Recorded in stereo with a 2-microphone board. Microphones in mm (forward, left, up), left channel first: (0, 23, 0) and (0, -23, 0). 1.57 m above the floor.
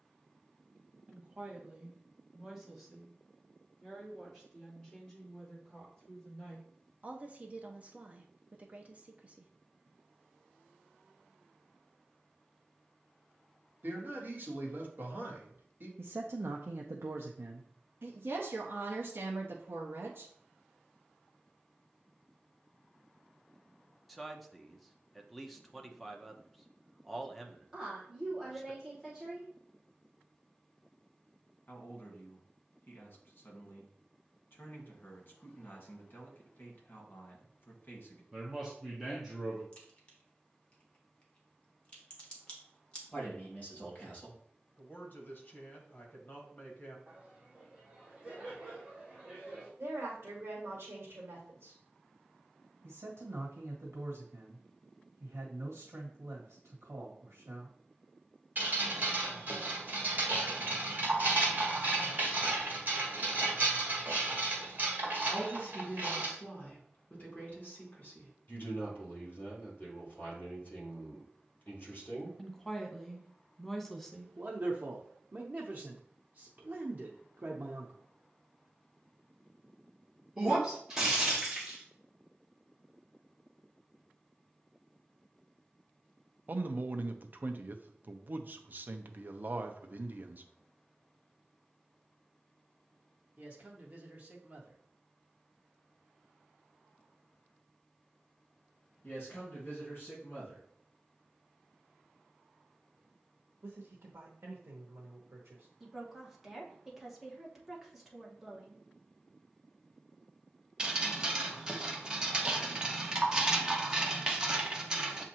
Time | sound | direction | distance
1.1 | a woman speaking | 35° right (ahead or behind) | 1.1 m
7.0 | a woman speaking | 30° right (ahead or behind) | 0.7 m
13.8 | a man speaking | 45° right (ahead or behind) | 1.4 m
16.0 | a man speaking | 65° right (ahead or behind) | 0.5 m
18.0 | a woman speaking | 55° right (ahead or behind) | 0.7 m
24.1 | a man speaking | centre (ahead or behind) | 0.7 m
27.7 | a woman speaking | 5° right (ahead or behind) | 1.2 m
31.7 | a man speaking | 45° left (ahead or behind) | 1.6 m
38.3 | a man speaking | 10° right (ahead or behind) | 0.9 m
39.7 | a crack | 25° left (ahead or behind) | 1.3 m
43.1 | a man speaking | 30° left (ahead or behind) | 2 m
44.8 | a man speaking | 40° left (ahead or behind) | 1.3 m
47.1 | laughter | 15° right (ahead or behind) | 0.9 m
49.8 | a woman speaking | 70° right (ahead or behind) | 1.5 m
52.8 | a man speaking | 70° right (ahead or behind) | 1.7 m
58.5 | dripping | 40° right (ahead or behind) | 1.5 m
65.3 | a woman speaking | 35° left (ahead or behind) | 3 m
68.5 | a man speaking | 40° left (ahead or behind) | 3 m
72.4 | a woman speaking | centre (ahead or behind) | 0.9 m
74.4 | a man speaking | 40° right (ahead or behind) | 0.6 m
80.4 | breaking glass | 10° right (ahead or behind) | 1.5 m
86.5 | a man speaking | 45° right (ahead or behind) | 0.6 m
93.4 | a man speaking | 35° right (ahead or behind) | 1.4 m
99.0 | a man speaking | 40° left (ahead or behind) | 1.9 m
103.6 | a man speaking | 75° right (ahead or behind) | 1.1 m
105.8 | a woman speaking | 5° right (ahead or behind) | 1.4 m
110.8 | dripping | 15° right (ahead or behind) | 0.7 m